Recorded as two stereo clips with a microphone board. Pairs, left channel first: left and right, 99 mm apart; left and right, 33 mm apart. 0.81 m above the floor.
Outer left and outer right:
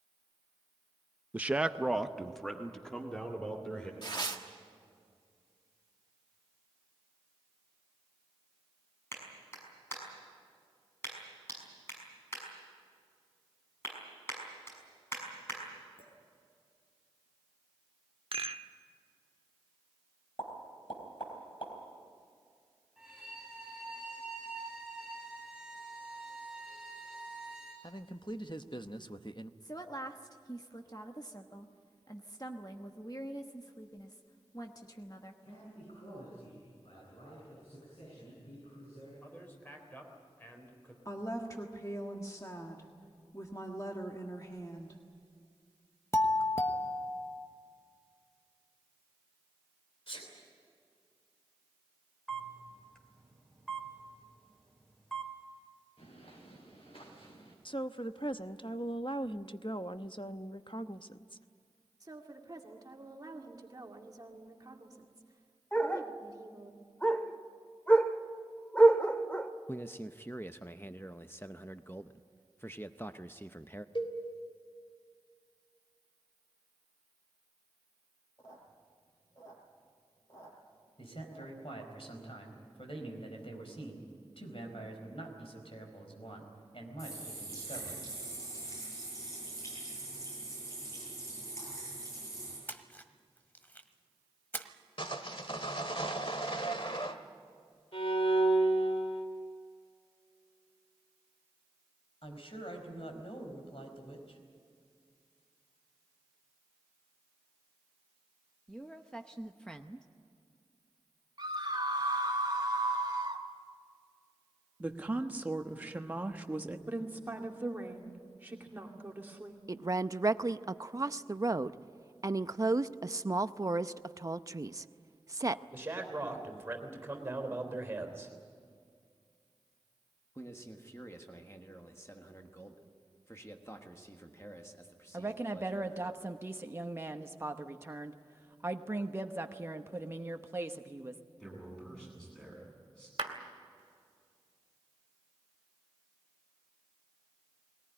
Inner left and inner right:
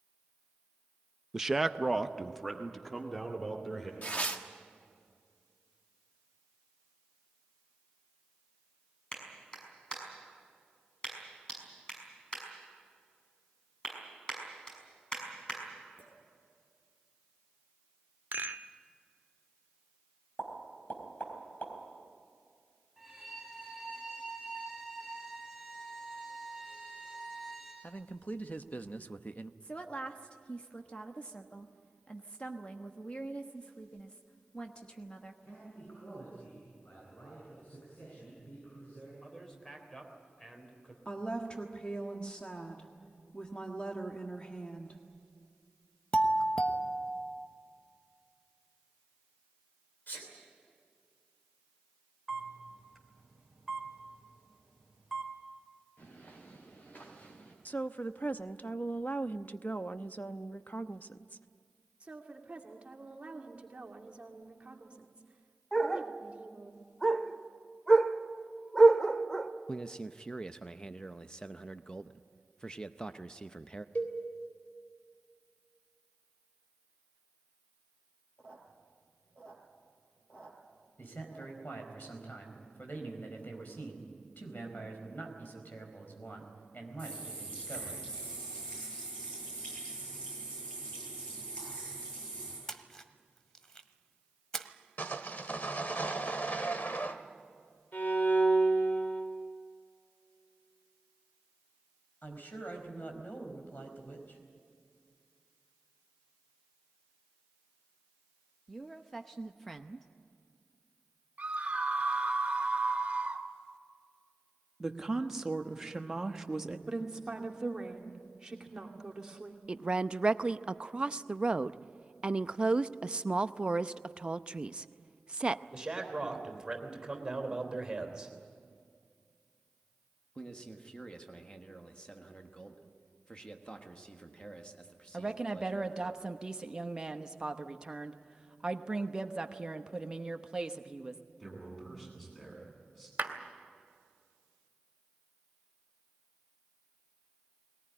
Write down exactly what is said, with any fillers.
The shack rocked and threatened to come down about their heads. Having completed his business with the in- So at last, he slipped out of the circle, and stumbling with weariness and sleepiness, went to Tree Mother. And equality by right of succession be preserved. Others packed up and could... I left her pale and sad, with my letter in her hand. So for the present, I will allow him to go on his own recognizance. So for the present, I will allow him to go on his own recognizance. Lena seemed furious when I handed her only seven hundred gulden, for she had thought to receive from Paris. They sat very quiet for some time, for they knew that if they were seen, two vampires would not be so terrible as one, and might have been discovered. I'm sure I do not know, replied the witch. Your affectionate friend. The consort of Shamash was a- But in spite of the rain, she could not go to sleep. It ran directly across the road and enclosed a small forest of tall trees. Set. The shack rocked and threatened to come down about their heads. Lena seemed furious when I handed her only seven hundred gulden, for she had thought to receive from Paris as the proceeds. I reckon I better adopt some decent young man, his father returned. I'd bring Bibbs up here and put him in your place if he was... There were persons there.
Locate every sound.
1.3 s a man speaking: 15° right (ahead or behind), 0.6 m; by 3.9 s 10° left (ahead or behind), 3 m
4.0 s tearing paper: 45° left (ahead or behind), 1.3 m
9.1 s a clap: 25° left (ahead or behind), 6 m
16.0 s a clink: 65° left (ahead or behind), 5 m
18.3 s a rattle: 70° right (ahead or behind), 0.8 m
20.4 s a pop: 60° left (ahead or behind), 4 m
23.0 s a violin: 5° right (ahead or behind), 8.5 m
27.8 s a man speaking: 50° left (ahead or behind), 0.8 m
29.6 s a woman speaking: 40° left (ahead or behind), 1.2 m
35.4 s a man speaking: 80° left, 9 m
39.2 s a man speaking: 20° left (ahead or behind), 4 m
41.0 s a woman speaking: 35° left (ahead or behind), 1.5 m
46.1 s a doorbell: 25° left (ahead or behind), 1.1 m
50.1 s a sneeze: 70° left (ahead or behind), 3 m
52.3 s a camera shutter: 5° left (ahead or behind), 2.5 m
56.0 s footsteps: 75° left (ahead or behind), 5.5 m; by 57.5 s 60° left (ahead or behind), 5.5 m
57.6 s a woman speaking: 60° left (ahead or behind), 0.7 m
62.0 s a woman speaking: 40° right (ahead or behind), 2 m
65.7 s a dog barking: 15° left (ahead or behind), 1.2 m
69.7 s a man speaking: 25° left (ahead or behind), 0.6 m
74.0 s a cowbell: 55° left (ahead or behind), 3.5 m
78.4 s a squeak: 45° left (ahead or behind), 4.5 m
81.0 s a man speaking: 70° left (ahead or behind), 4.5 m
87.0 s a running tap: 35° left (ahead or behind), 9.5 m
92.7 s a splash: 20° left (ahead or behind), 1.1 m
95.0 s sawing: 65° left (ahead or behind), 1.2 m
97.9 s a violin: 75° left (ahead or behind), 2.5 m
102.2 s a woman speaking: 70° left (ahead or behind), 4 m
108.7 s a woman speaking: 10° left (ahead or behind), 0.8 m
111.4 s a scream: 50° right (ahead or behind), 2 m
114.8 s a woman speaking: 15° right (ahead or behind), 1.2 m
116.9 s a woman speaking: 20° right (ahead or behind), 2.5 m
119.7 s a woman speaking: 35° right (ahead or behind), 0.6 m
125.7 s a man speaking: 25° right (ahead or behind), 3.5 m
130.3 s a man speaking: 30° left (ahead or behind), 1.5 m
135.1 s a woman speaking: 25° right (ahead or behind), 1.1 m
141.4 s a man speaking: 10° left (ahead or behind), 9.5 m
143.2 s a clap: 75° right (ahead or behind), 2 m